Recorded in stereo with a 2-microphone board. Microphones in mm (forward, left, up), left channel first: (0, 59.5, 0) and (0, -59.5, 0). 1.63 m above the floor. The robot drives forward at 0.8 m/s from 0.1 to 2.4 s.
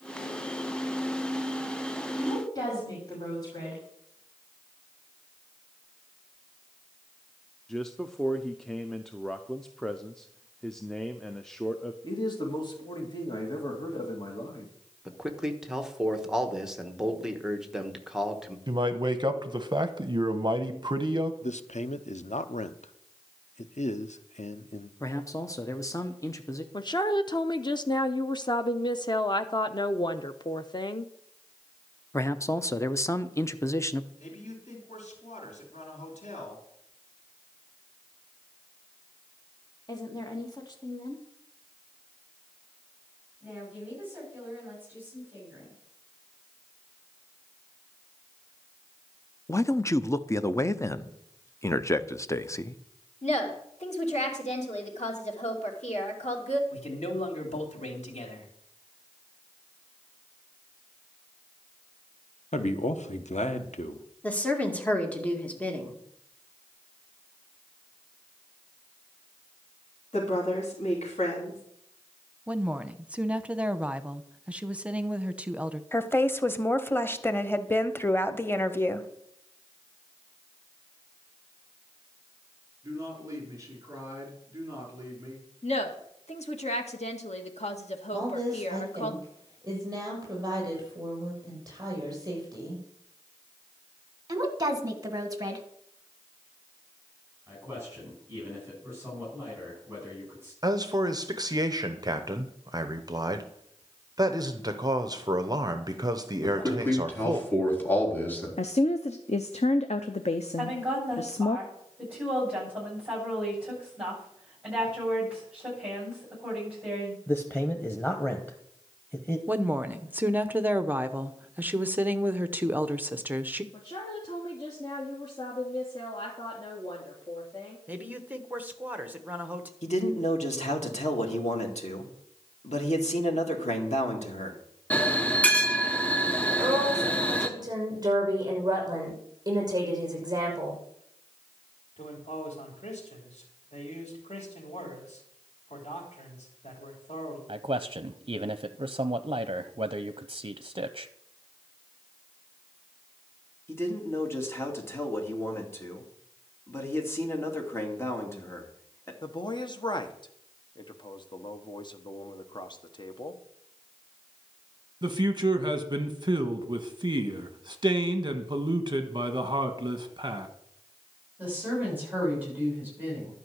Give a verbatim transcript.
What does make the roads red? Just before he came into Rockland's presence, his name and a short of "It is the most sporting thing I have ever heard of in my life." But quickly tell forth all this and boldly urge them to call to You might wake up to the fact that you're a mighty pretty young. This payment is not rent. It is an in Perhaps also there was some interposition. When Charlotte told me just now you were sobbing, Miss Hill, I thought no wonder, poor thing. Perhaps also there was some interposition of Maybe you think we're squatters that run a hotel. Isn't there any such thing then? Now give me the circular and let's do some figuring. Why don't you look the other way then? Interjected Stacy. No, things which are accidentally the causes of hope or fear are called good. We can no longer both reign together. I'd be awfully glad to. The servants hurried to do his bidding. The brothers make friends. One morning, soon after their arrival, as she was sitting with her two elder... Her face was more flushed than it had been throughout the interview. Do not leave me, she cried. Do not leave me. No, things which are accidentally the causes of hope All or this, fear I are think, called... is now provided for with entire safety. And what does make the roads red? I question, even if it were somewhat lighter, whether you could... As for asphyxiation, Captain, I replied, that isn't a cause for alarm because the air tanks are full. Forth all this. As soon as it is turned out of the basin, having gone thus far, the two old gentlemen severally took snuff, and afterwards shook hands according to their... This payment is not rent. It, it... One morning, soon after their arrival, as she was sitting with her two elder sisters, she... Now you were sobbing, Miss Hill. I thought no wonder, poor thing. Maybe you think we're squatters that run a hotel. He didn't know just how to tell what he wanted to, but he had seen another crane bowing to her. Earls of Huntington, Derby, and Rutland imitated his example. To impose on Christians, they used Christian words for doctrines that were thoroughly... I question, even if it were somewhat lighter, whether you could see to stitch. He didn't know just how to tell what he wanted to, but he had seen another crane bowing to her. The boy is right, interposed the low voice of the woman across the table. The future has been filled with fear, stained and polluted by the heartless pack. The servants hurried to do his bidding.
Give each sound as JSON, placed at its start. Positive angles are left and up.
{"t": 2.2, "sound": "a woman speaking", "side_deg": 35, "distance_m": 5.0}
{"t": 7.7, "sound": "a man speaking", "side_deg": 5, "distance_m": 0.6}
{"t": 12.0, "sound": "a man speaking", "side_deg": 40, "distance_m": 2.5}
{"t": 15.1, "sound": "a man speaking", "side_deg": -5, "distance_m": 1.3}
{"t": 18.7, "sound": "a man speaking", "side_deg": -40, "distance_m": 0.9}
{"t": 21.4, "sound": "a man speaking", "side_deg": 75, "distance_m": 0.7}
{"t": 25.0, "sound": "a man speaking", "side_deg": 25, "distance_m": 0.8}
{"t": 26.7, "sound": "a woman speaking", "side_deg": 35, "distance_m": 0.6}
{"t": 32.1, "sound": "a man speaking", "side_deg": 25, "distance_m": 0.6}
{"t": 34.2, "sound": "a man speaking", "side_deg": 85, "distance_m": 5.0}
{"t": 39.9, "sound": "a woman speaking", "side_deg": 35, "distance_m": 2.5}
{"t": 43.4, "sound": "a woman speaking", "side_deg": -15, "distance_m": 6.5}
{"t": 49.5, "sound": "a man speaking", "side_deg": 25, "distance_m": 0.6}
{"t": 53.2, "sound": "a woman speaking", "side_deg": 70, "distance_m": 3.0}
{"t": 56.7, "sound": "a man speaking", "side_deg": 70, "distance_m": 3.0}
{"t": 62.5, "sound": "a man speaking", "side_deg": 75, "distance_m": 1.1}
{"t": 64.2, "sound": "a woman speaking", "side_deg": 10, "distance_m": 2.0}
{"t": 70.1, "sound": "a woman speaking", "side_deg": 75, "distance_m": 3.5}
{"t": 72.5, "sound": "a woman speaking", "side_deg": -10, "distance_m": 0.7}
{"t": 75.9, "sound": "a woman speaking", "side_deg": 20, "distance_m": 0.9}
{"t": 82.8, "sound": "a man speaking", "side_deg": -30, "distance_m": 5.0}
{"t": 85.6, "sound": "a woman speaking", "side_deg": 65, "distance_m": 1.7}
{"t": 88.1, "sound": "a woman speaking", "side_deg": -30, "distance_m": 6.0}
{"t": 94.3, "sound": "a woman speaking", "side_deg": -30, "distance_m": 1.8}
{"t": 97.5, "sound": "a man speaking", "side_deg": -20, "distance_m": 6.5}
{"t": 100.6, "sound": "a man speaking", "side_deg": -35, "distance_m": 0.8}
{"t": 106.4, "sound": "a man speaking", "side_deg": 15, "distance_m": 4.0}
{"t": 108.6, "sound": "a woman speaking", "side_deg": 65, "distance_m": 0.6}
{"t": 110.6, "sound": "a woman speaking", "side_deg": -10, "distance_m": 8.5}
{"t": 117.3, "sound": "a man speaking", "side_deg": 15, "distance_m": 0.9}
{"t": 119.5, "sound": "a woman speaking", "side_deg": -15, "distance_m": 0.8}
{"t": 123.7, "sound": "a woman speaking", "side_deg": 30, "distance_m": 3.0}
{"t": 127.9, "sound": "a man speaking", "side_deg": -15, "distance_m": 1.3}
{"t": 129.8, "sound": "a man speaking", "side_deg": 70, "distance_m": 2.0}
{"t": 134.9, "sound": "a bell", "side_deg": 10, "distance_m": 0.9}
{"t": 136.5, "sound": "a woman speaking", "side_deg": -35, "distance_m": 6.0}
{"t": 142.0, "sound": "a man speaking", "side_deg": 85, "distance_m": 4.0}
{"t": 147.5, "sound": "a man speaking", "side_deg": -45, "distance_m": 0.5}
{"t": 153.7, "sound": "a man speaking", "side_deg": 20, "distance_m": 2.5}
{"t": 159.2, "sound": "a man speaking", "side_deg": 40, "distance_m": 1.2}
{"t": 165.0, "sound": "a man speaking", "side_deg": -40, "distance_m": 1.4}
{"t": 171.4, "sound": "a woman speaking", "side_deg": -15, "distance_m": 7.5}